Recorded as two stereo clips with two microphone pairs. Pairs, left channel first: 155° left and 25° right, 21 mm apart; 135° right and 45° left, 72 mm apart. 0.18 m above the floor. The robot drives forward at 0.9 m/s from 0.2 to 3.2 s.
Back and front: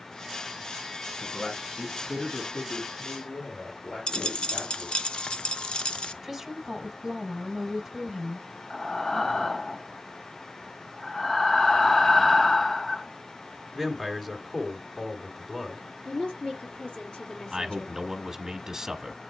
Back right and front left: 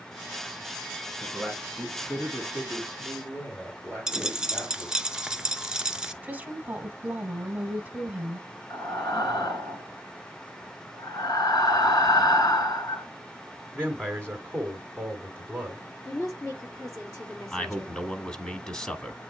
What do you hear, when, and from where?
1.2 s a man speaking: 135° left, 1.3 m; by 5.0 s 170° left, 2.5 m
4.1 s a dropped coin: 125° left, 0.5 m
6.2 s a woman speaking: 60° left, 1.1 m
8.7 s breathing: 155° right, 0.6 m
13.7 s a man speaking: 170° left, 1.5 m
16.1 s a woman speaking: 175° right, 3.5 m
17.5 s a man speaking: 75° right, 1.0 m